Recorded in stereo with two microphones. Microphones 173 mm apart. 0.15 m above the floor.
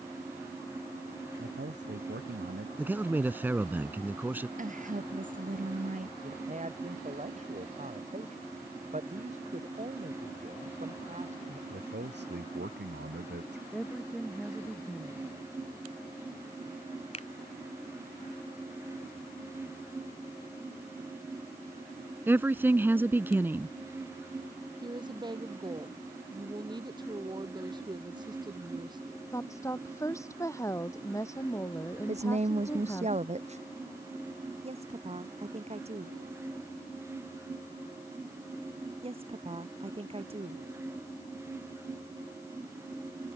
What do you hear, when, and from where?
1.4 s a man speaking: 85° right
2.8 s a man speaking: 10° right (ahead or behind)
4.6 s a woman speaking: 50° right (ahead or behind)
6.2 s a man speaking: 45° right (ahead or behind)
11.7 s a man speaking: 80° right
13.7 s a woman speaking: 5° right (ahead or behind)
17.1 s a finger snap: 40° left (ahead or behind)
22.3 s a woman speaking: 10° right (ahead or behind)
24.8 s a woman speaking: 25° right (ahead or behind)
29.3 s a woman speaking: 15° left (ahead or behind)
32.1 s a woman speaking: 40° right (ahead or behind)
34.6 s a woman speaking: 35° right (ahead or behind)
39.0 s a woman speaking: 35° right (ahead or behind)